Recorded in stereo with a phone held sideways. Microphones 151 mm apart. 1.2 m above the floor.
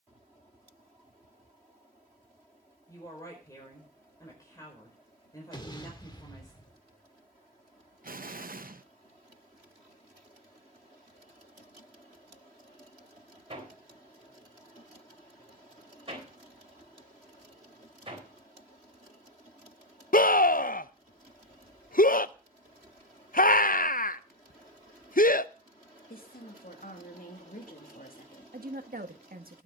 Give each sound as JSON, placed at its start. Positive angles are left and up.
{"t": 2.9, "sound": "a woman speaking", "side_deg": 20, "distance_m": 5.0}
{"t": 5.5, "sound": "an explosion", "side_deg": 30, "distance_m": 1.3}
{"t": 8.0, "sound": "an explosion", "side_deg": -70, "distance_m": 0.6}
{"t": 13.5, "sound": "hammering", "side_deg": -40, "distance_m": 4.0}
{"t": 20.1, "sound": "a scream", "side_deg": 65, "distance_m": 0.6}
{"t": 26.1, "sound": "a woman speaking", "side_deg": 70, "distance_m": 2.5}
{"t": 28.5, "sound": "a woman speaking", "side_deg": -75, "distance_m": 1.6}